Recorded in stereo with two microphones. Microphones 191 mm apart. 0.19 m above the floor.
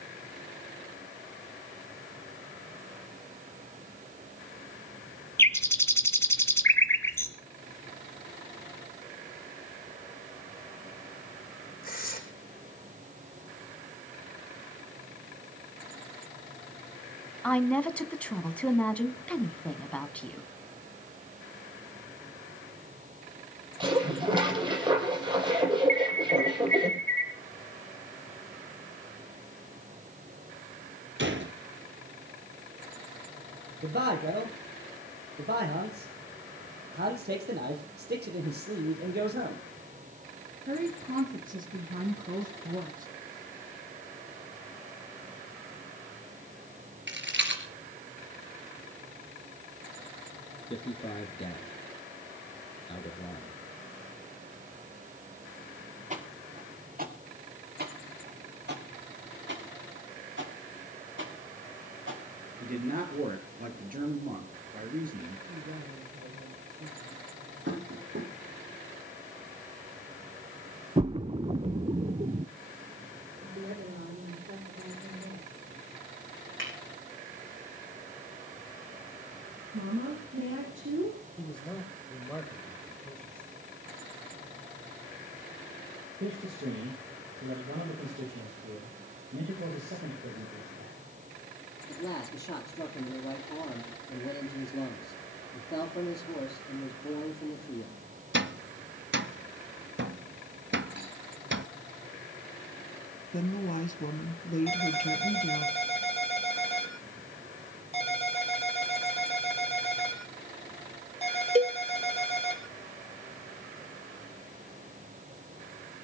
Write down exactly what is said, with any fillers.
I never took the trouble to imagine anything about you. Goodbye, Gretel. Goodbye, Hans. Hans takes the knife, sticks it in his sleeve, and goes home. Hurried conferences behind closed doors. fifty-five down. Out of line. It did not work like the German monk by reasoning. Mama, Dad too? He was not remarkably suspicious. Fish the stream, so that one of the constituents would, and interpose a second equivalent of that. At last, a shot struck him in the right arm and went into his lungs. He fell from his horse and was borne from the field. Then the wise woman laid her gently down.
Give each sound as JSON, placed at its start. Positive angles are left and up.
{"t": 5.4, "sound": "a bird", "side_deg": 10, "distance_m": 1.5}
{"t": 11.8, "sound": "tearing paper", "side_deg": 45, "distance_m": 4.5}
{"t": 17.4, "sound": "a woman speaking", "side_deg": 5, "distance_m": 1.4}
{"t": 23.8, "sound": "dishes clattering", "side_deg": -25, "distance_m": 4.5}
{"t": 25.9, "sound": "an alarm", "side_deg": -40, "distance_m": 4.5}
{"t": 31.2, "sound": "a gunshot", "side_deg": -65, "distance_m": 2.0}
{"t": 33.8, "sound": "a man speaking", "side_deg": -55, "distance_m": 5.5}
{"t": 40.7, "sound": "a woman speaking", "side_deg": -45, "distance_m": 3.0}
{"t": 47.1, "sound": "a rattle", "side_deg": -65, "distance_m": 3.5}
{"t": 50.7, "sound": "a man speaking", "side_deg": 25, "distance_m": 2.5}
{"t": 56.1, "sound": "footsteps", "side_deg": -40, "distance_m": 3.5}
{"t": 62.6, "sound": "a man speaking", "side_deg": -45, "distance_m": 4.0}
{"t": 65.5, "sound": "a man speaking", "side_deg": -80, "distance_m": 9.5}
{"t": 67.7, "sound": "tapping", "side_deg": -70, "distance_m": 7.5}
{"t": 71.0, "sound": "a splash", "side_deg": -30, "distance_m": 0.5}
{"t": 73.4, "sound": "a woman speaking", "side_deg": -60, "distance_m": 7.0}
{"t": 76.6, "sound": "breaking glass", "side_deg": -75, "distance_m": 8.0}
{"t": 79.7, "sound": "a woman speaking", "side_deg": -80, "distance_m": 7.0}
{"t": 81.4, "sound": "a man speaking", "side_deg": 5, "distance_m": 4.0}
{"t": 86.2, "sound": "a man speaking", "side_deg": -65, "distance_m": 7.5}
{"t": 91.9, "sound": "a man speaking", "side_deg": 20, "distance_m": 4.5}
{"t": 98.3, "sound": "tapping", "side_deg": -65, "distance_m": 0.7}
{"t": 101.0, "sound": "cutlery clinking", "side_deg": -60, "distance_m": 9.0}
{"t": 103.3, "sound": "a woman speaking", "side_deg": 40, "distance_m": 1.9}
{"t": 104.7, "sound": "a ringtone", "side_deg": 30, "distance_m": 3.5}
{"t": 111.5, "sound": "a cowbell", "side_deg": -30, "distance_m": 0.8}